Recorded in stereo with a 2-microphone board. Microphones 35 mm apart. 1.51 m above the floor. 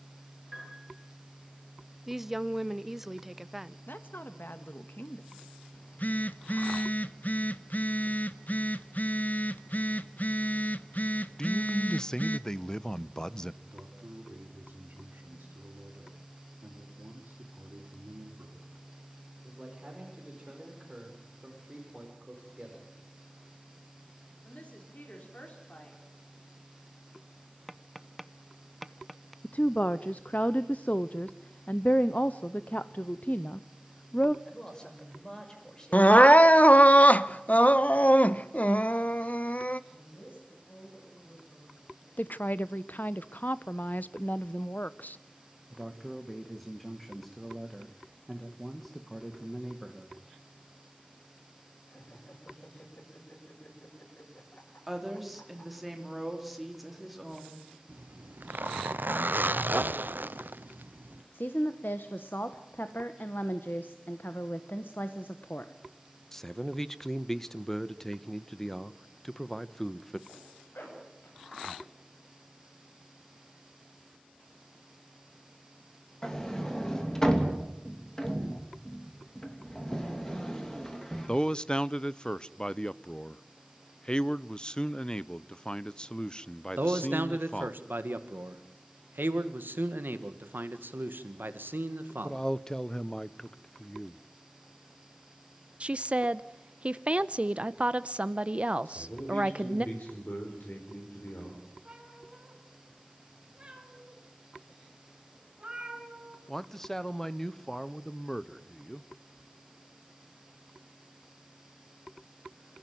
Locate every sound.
0.5 s a piano: 5° left (ahead or behind), 9.5 m
2.1 s a woman speaking: 5° right (ahead or behind), 0.5 m
3.9 s a woman speaking: 70° left (ahead or behind), 1.4 m
5.7 s a phone buzzing: 55° left (ahead or behind), 0.9 m
11.4 s a man speaking: 20° left (ahead or behind), 0.5 m
13.6 s a man speaking: 75° right (ahead or behind), 4 m
19.4 s a man speaking: 10° right (ahead or behind), 5 m
24.4 s a woman speaking: 45° left (ahead or behind), 4.5 m
27.7 s tapping: centre (ahead or behind), 0.7 m
29.4 s a woman speaking: 50° left (ahead or behind), 0.7 m
34.5 s a man speaking: 20° left (ahead or behind), 5.5 m
35.9 s crying: 45° left (ahead or behind), 0.7 m
39.9 s a woman speaking: 85° left, 9 m
42.2 s a woman speaking: 60° left (ahead or behind), 0.7 m
45.7 s a man speaking: 5° left (ahead or behind), 1.6 m
51.9 s laughter: 55° left (ahead or behind), 9 m
54.9 s a woman speaking: centre (ahead or behind), 3.5 m
57.9 s a zipper: 70° right (ahead or behind), 0.6 m
61.3 s a woman speaking: 75° left (ahead or behind), 1.2 m
66.3 s a man speaking: 10° left (ahead or behind), 0.9 m
70.3 s a zipper: 80° left, 8.5 m
76.2 s a sliding door: 20° left (ahead or behind), 2.5 m
81.3 s a man speaking: 25° left (ahead or behind), 0.6 m
86.8 s a man speaking: 85° right, 1.7 m
92.2 s a man speaking: 15° left (ahead or behind), 0.7 m
95.8 s a woman speaking: 35° right (ahead or behind), 0.6 m
98.8 s a man speaking: 70° left (ahead or behind), 4 m
101.8 s a cat meowing: 25° right (ahead or behind), 5 m
106.5 s a man speaking: 10° left (ahead or behind), 0.9 m